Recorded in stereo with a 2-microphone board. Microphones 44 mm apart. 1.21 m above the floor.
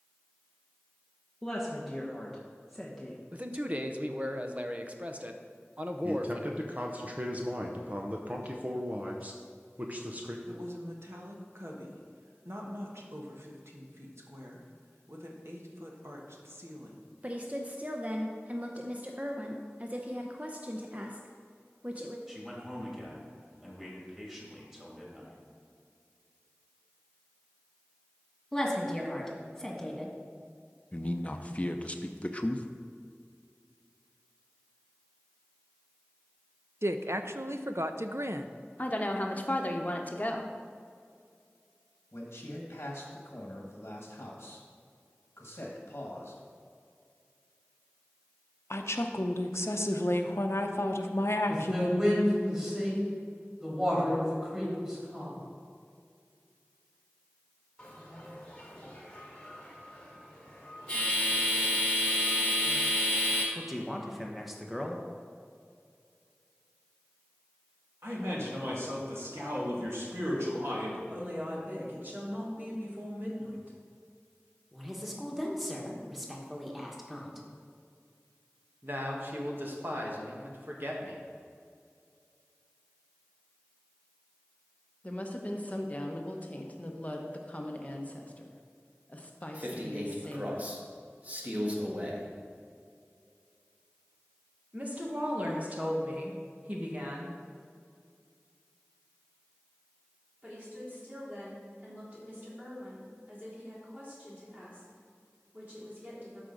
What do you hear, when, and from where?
1.4 s a woman speaking: 5° left (ahead or behind), 1.0 m
3.3 s a man speaking: 35° right (ahead or behind), 0.7 m
6.0 s a man speaking: 40° right (ahead or behind), 0.7 m
10.5 s a woman speaking: 75° right (ahead or behind), 1.4 m
17.2 s a woman speaking: 30° right (ahead or behind), 0.6 m
22.3 s a man speaking: 10° right (ahead or behind), 2.5 m
28.5 s a woman speaking: 10° left (ahead or behind), 1.6 m
30.9 s a man speaking: 30° left (ahead or behind), 0.5 m
36.8 s a woman speaking: 80° right, 0.5 m
38.8 s a woman speaking: 40° left (ahead or behind), 0.8 m
42.1 s a man speaking: 65° left (ahead or behind), 1.4 m
48.7 s a woman speaking: 80° left, 0.6 m
51.5 s a man speaking: 20° right (ahead or behind), 3.5 m
57.8 s a bell: 20° left (ahead or behind), 2.0 m
63.5 s a man speaking: 5° right (ahead or behind), 1.1 m
68.0 s a man speaking: 70° right (ahead or behind), 2 m
71.1 s a woman speaking: 45° right (ahead or behind), 2 m
74.7 s a woman speaking: 5° right (ahead or behind), 1.3 m
78.8 s a man speaking: 50° right (ahead or behind), 1.4 m
85.0 s a woman speaking: 35° left (ahead or behind), 0.9 m
89.5 s a man speaking: 35° right (ahead or behind), 1.6 m
94.7 s a woman speaking: 35° right (ahead or behind), 1.5 m
100.4 s a woman speaking: 35° right (ahead or behind), 3.5 m